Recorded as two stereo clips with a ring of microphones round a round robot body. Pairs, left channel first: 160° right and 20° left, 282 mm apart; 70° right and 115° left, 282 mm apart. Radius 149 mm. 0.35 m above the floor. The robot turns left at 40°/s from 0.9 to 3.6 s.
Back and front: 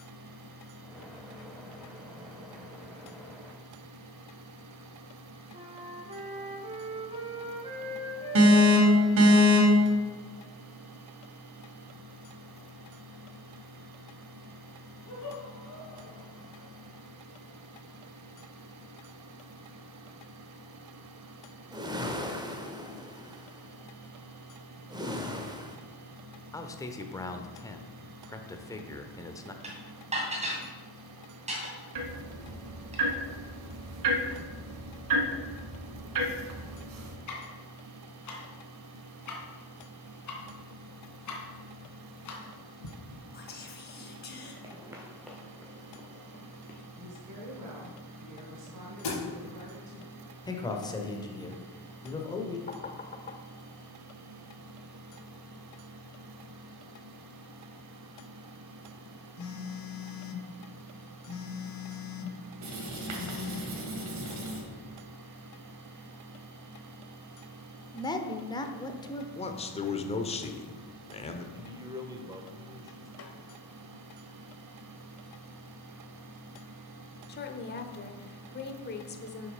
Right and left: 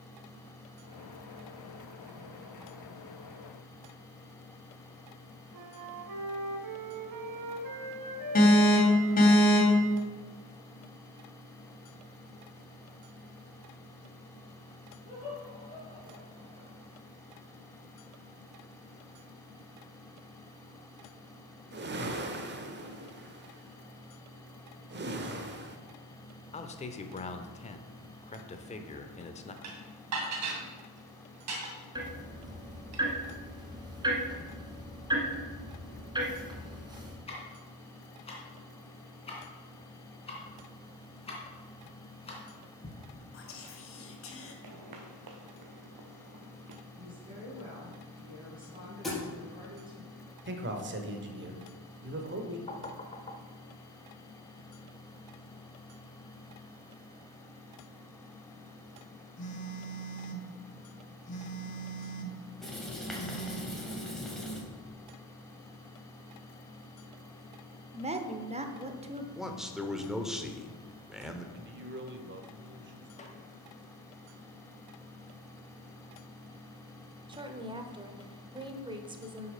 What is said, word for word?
How Stacy Brown's pen crept a figure in its night. Haycroft, said the engineer, you have only... Men do not want to... Once there was no sea, and the... You really love me? Shortly after, Green Freaks was in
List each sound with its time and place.
5.5 s a flute: 95° left, 1.0 m
8.3 s an alarm: 10° right, 3 m
15.1 s laughter: straight behind, 3.5 m
21.7 s a whoosh: 90° left, 1.0 m
26.5 s a man speaking: 95° right, 0.8 m
29.6 s dishes clattering: 90° left, 2 m
31.9 s ticking: 35° left, 1.4 m
37.3 s ticking: 140° right, 2.5 m
43.3 s whispering: 105° right, 2.0 m
44.6 s footsteps: 100° left, 1.7 m; by 46.8 s 145° left, 2 m
46.9 s a woman speaking: 40° left, 3 m
49.0 s a thud: 155° right, 4 m
50.5 s a man speaking: 135° left, 1.2 m
52.7 s knocking: 120° right, 0.9 m
59.4 s a phone buzzing: 130° right, 1.2 m
62.6 s writing: 20° left, 2 m
67.9 s a woman speaking: 145° left, 0.9 m
69.3 s a man speaking: 160° right, 1.0 m
71.5 s a man speaking: 95° left, 1.0 m
73.2 s a snare drum: 130° right, 1.2 m
77.3 s a woman speaking: 175° left, 1.0 m